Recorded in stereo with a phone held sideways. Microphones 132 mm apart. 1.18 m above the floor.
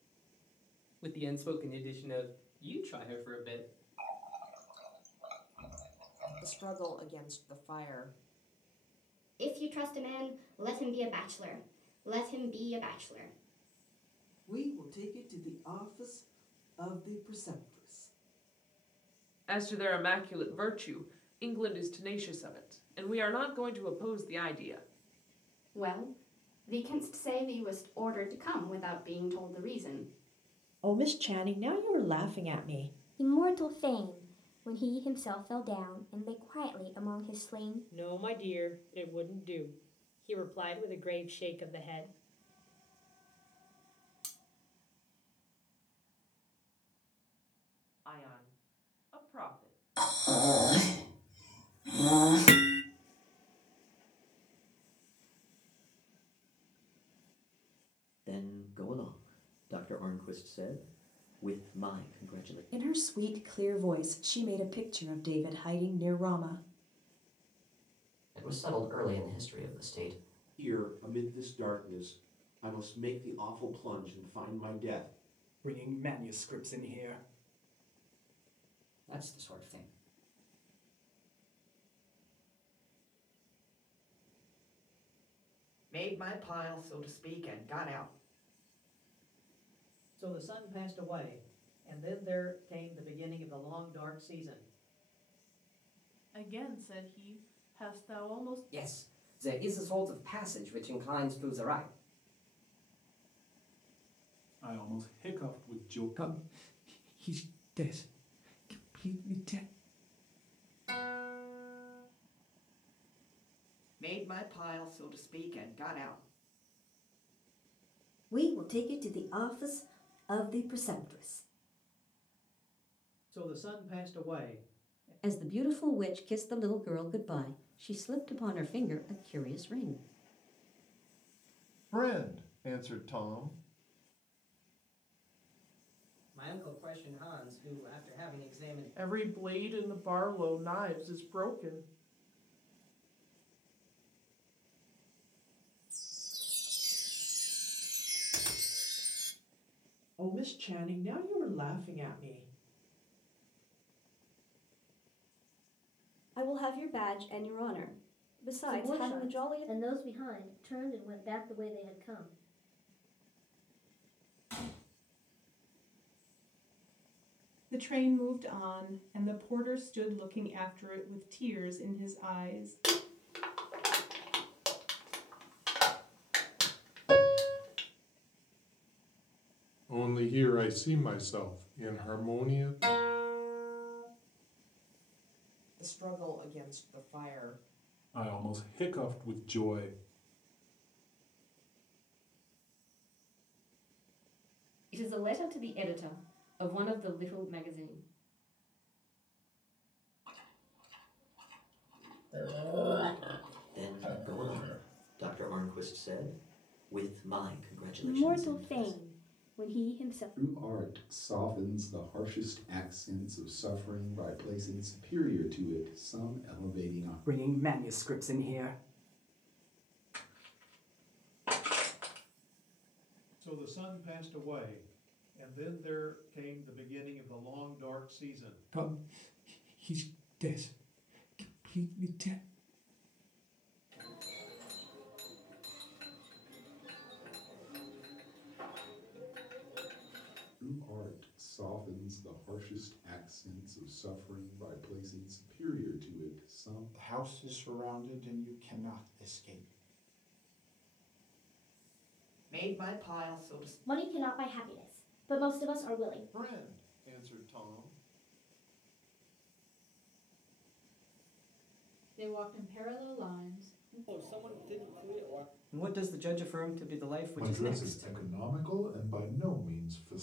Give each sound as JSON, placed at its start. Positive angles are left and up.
{"t": 1.0, "sound": "a man speaking", "side_deg": 5, "distance_m": 0.9}
{"t": 4.0, "sound": "a running tap", "side_deg": -55, "distance_m": 0.8}
{"t": 6.4, "sound": "a woman speaking", "side_deg": 40, "distance_m": 0.6}
{"t": 9.4, "sound": "a woman speaking", "side_deg": -70, "distance_m": 1.9}
{"t": 14.5, "sound": "a woman speaking", "side_deg": 30, "distance_m": 2.5}
{"t": 19.5, "sound": "a woman speaking", "side_deg": 5, "distance_m": 1.1}
{"t": 25.8, "sound": "a woman speaking", "side_deg": 20, "distance_m": 1.7}
{"t": 30.8, "sound": "a woman speaking", "side_deg": -55, "distance_m": 0.7}
{"t": 33.2, "sound": "a woman speaking", "side_deg": 35, "distance_m": 0.6}
{"t": 37.9, "sound": "a woman speaking", "side_deg": 65, "distance_m": 0.7}
{"t": 44.2, "sound": "cutlery clinking", "side_deg": 0, "distance_m": 1.0}
{"t": 48.0, "sound": "a man speaking", "side_deg": 10, "distance_m": 1.5}
{"t": 50.0, "sound": "breathing", "side_deg": 30, "distance_m": 2.5}
{"t": 52.5, "sound": "hammering", "side_deg": 50, "distance_m": 0.5}
{"t": 58.3, "sound": "a man speaking", "side_deg": 65, "distance_m": 0.6}
{"t": 62.7, "sound": "a woman speaking", "side_deg": -30, "distance_m": 0.9}
{"t": 68.3, "sound": "a man speaking", "side_deg": -30, "distance_m": 3.5}
{"t": 70.6, "sound": "a man speaking", "side_deg": -75, "distance_m": 2.5}
{"t": 75.6, "sound": "a man speaking", "side_deg": -85, "distance_m": 1.0}
{"t": 79.1, "sound": "a man speaking", "side_deg": -50, "distance_m": 1.9}
{"t": 85.9, "sound": "a woman speaking", "side_deg": 10, "distance_m": 2.5}
{"t": 90.2, "sound": "a man speaking", "side_deg": -30, "distance_m": 3.0}
{"t": 96.3, "sound": "a woman speaking", "side_deg": 10, "distance_m": 1.4}
{"t": 98.7, "sound": "a man speaking", "side_deg": -20, "distance_m": 1.6}
{"t": 104.6, "sound": "a man speaking", "side_deg": 5, "distance_m": 1.7}
{"t": 106.2, "sound": "a man speaking", "side_deg": -5, "distance_m": 0.6}
{"t": 110.9, "sound": "a guitar", "side_deg": -30, "distance_m": 1.8}
{"t": 114.0, "sound": "a woman speaking", "side_deg": 40, "distance_m": 1.8}
{"t": 118.3, "sound": "a woman speaking", "side_deg": 30, "distance_m": 1.9}
{"t": 123.3, "sound": "a man speaking", "side_deg": -10, "distance_m": 1.3}
{"t": 125.2, "sound": "a woman speaking", "side_deg": 5, "distance_m": 0.9}
{"t": 131.9, "sound": "a man speaking", "side_deg": 25, "distance_m": 0.6}
{"t": 136.3, "sound": "a man speaking", "side_deg": -30, "distance_m": 3.5}
{"t": 139.0, "sound": "a woman speaking", "side_deg": -15, "distance_m": 1.0}
{"t": 145.9, "sound": "a chime", "side_deg": -30, "distance_m": 0.6}
{"t": 148.3, "sound": "a finger snap", "side_deg": -20, "distance_m": 3.5}
{"t": 150.2, "sound": "a woman speaking", "side_deg": -65, "distance_m": 1.2}
{"t": 156.4, "sound": "a woman speaking", "side_deg": 45, "distance_m": 1.0}
{"t": 158.7, "sound": "a woman speaking", "side_deg": 5, "distance_m": 1.5}
{"t": 164.5, "sound": "a gunshot", "side_deg": 15, "distance_m": 1.8}
{"t": 167.7, "sound": "a woman speaking", "side_deg": -80, "distance_m": 1.6}
{"t": 172.8, "sound": "crumpling", "side_deg": -5, "distance_m": 1.7}
{"t": 177.1, "sound": "a piano", "side_deg": 35, "distance_m": 1.9}
{"t": 179.9, "sound": "a man speaking", "side_deg": 45, "distance_m": 0.9}
{"t": 182.8, "sound": "a guitar", "side_deg": -45, "distance_m": 1.6}
{"t": 185.8, "sound": "a woman speaking", "side_deg": -75, "distance_m": 1.6}
{"t": 188.1, "sound": "a man speaking", "side_deg": 40, "distance_m": 0.9}
{"t": 194.9, "sound": "a woman speaking", "side_deg": -70, "distance_m": 1.6}
{"t": 200.3, "sound": "chewing", "side_deg": -40, "distance_m": 1.0}
{"t": 203.8, "sound": "a man speaking", "side_deg": -60, "distance_m": 2.0}
{"t": 208.0, "sound": "a woman speaking", "side_deg": 65, "distance_m": 0.5}
{"t": 210.4, "sound": "a man speaking", "side_deg": -35, "distance_m": 2.5}
{"t": 217.3, "sound": "a man speaking", "side_deg": -20, "distance_m": 0.7}
{"t": 220.1, "sound": "crushing", "side_deg": -15, "distance_m": 2.5}
{"t": 223.4, "sound": "a man speaking", "side_deg": -75, "distance_m": 2.0}
{"t": 228.7, "sound": "a man speaking", "side_deg": -75, "distance_m": 1.2}
{"t": 233.9, "sound": "a clink", "side_deg": -25, "distance_m": 3.0}
{"t": 240.6, "sound": "a man speaking", "side_deg": -30, "distance_m": 3.0}
{"t": 246.9, "sound": "a man speaking", "side_deg": -70, "distance_m": 1.5}
{"t": 252.5, "sound": "a woman speaking", "side_deg": -25, "distance_m": 3.5}
{"t": 253.9, "sound": "a woman speaking", "side_deg": 45, "distance_m": 0.9}
{"t": 256.3, "sound": "a man speaking", "side_deg": -50, "distance_m": 1.1}
{"t": 262.2, "sound": "a woman speaking", "side_deg": -75, "distance_m": 0.9}
{"t": 264.1, "sound": "a microwave", "side_deg": -60, "distance_m": 0.6}
{"t": 265.7, "sound": "a man speaking", "side_deg": -15, "distance_m": 1.2}
{"t": 267.4, "sound": "a man speaking", "side_deg": -45, "distance_m": 3.0}